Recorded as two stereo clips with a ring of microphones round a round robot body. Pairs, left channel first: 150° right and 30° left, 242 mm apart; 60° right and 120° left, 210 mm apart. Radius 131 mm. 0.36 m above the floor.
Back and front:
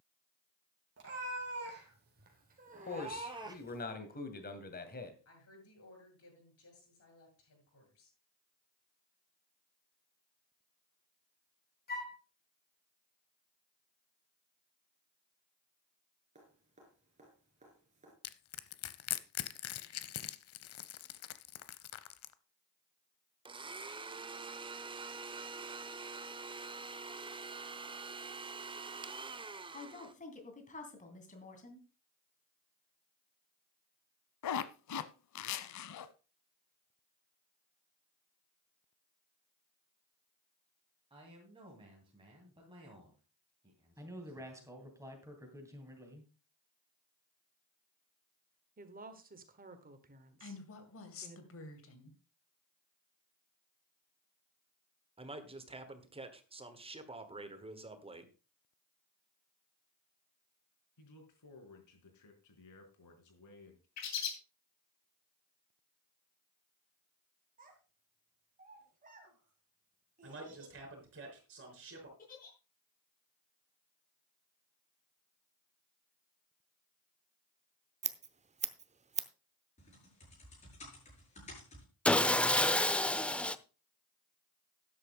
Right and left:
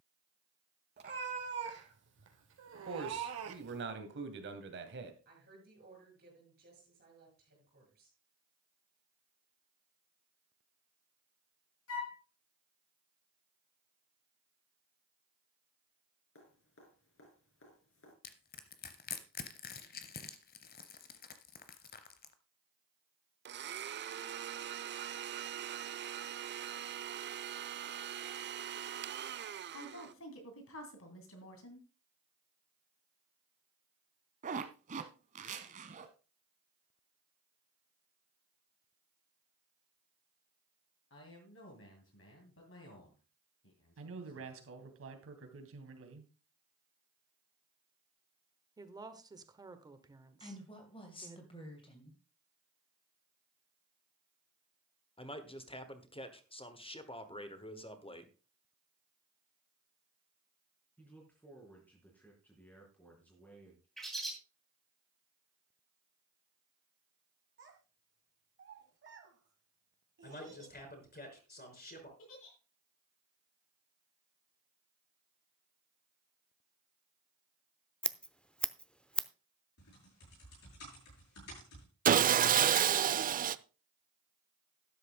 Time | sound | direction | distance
1.0 | a cat meowing | 75° left | 3.5 m
2.9 | a man speaking | 155° left | 2 m
5.2 | a woman speaking | 175° left | 8 m
11.9 | a flute | 95° right | 5 m
16.4 | dripping | 35° right | 4 m
18.2 | crushing | 115° right | 0.7 m
23.4 | a blender | 95° left | 0.7 m
29.7 | a woman speaking | 90° right | 3 m
34.4 | a zipper | 175° right | 0.7 m
41.1 | a man speaking | 40° right | 3 m
44.0 | a man speaking | 110° left | 3 m
48.8 | a woman speaking | 60° left | 1.6 m
50.4 | a woman speaking | 125° right | 2.5 m
55.2 | a man speaking | 20° right | 1.6 m
61.0 | a man speaking | 145° right | 4 m
64.0 | a bird | 150° right | 3 m
67.6 | a child speaking | 90° left | 1.9 m
70.2 | a man speaking | 15° right | 4.5 m
72.2 | a giggle | 90° right | 5 m
78.0 | scissors | 20° left | 0.8 m
79.8 | typing on a keyboard | 85° right | 8 m
82.0 | sawing | 125° left | 0.6 m